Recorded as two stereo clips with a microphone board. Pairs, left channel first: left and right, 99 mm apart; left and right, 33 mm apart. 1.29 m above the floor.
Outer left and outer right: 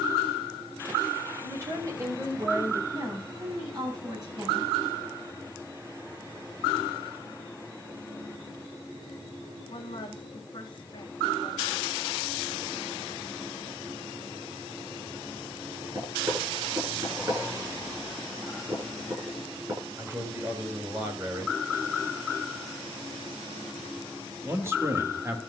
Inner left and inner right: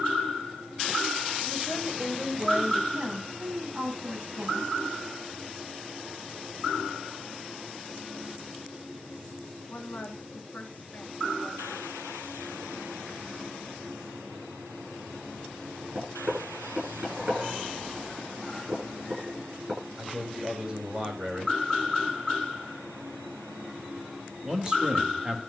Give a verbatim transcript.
Return to England wearing the crown and alter its color. One month the first step. I go to the other little library. One spring after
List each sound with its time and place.
1.4 s a woman speaking: 30° right (ahead or behind), 6 m
2.9 s a woman speaking: 40° right (ahead or behind), 7 m
9.7 s a woman speaking: 55° left (ahead or behind), 2.5 m
15.9 s knocking: 30° right (ahead or behind), 10 m
20.0 s a man speaking: 30° right (ahead or behind), 7 m
24.4 s a man speaking: 25° right (ahead or behind), 2.5 m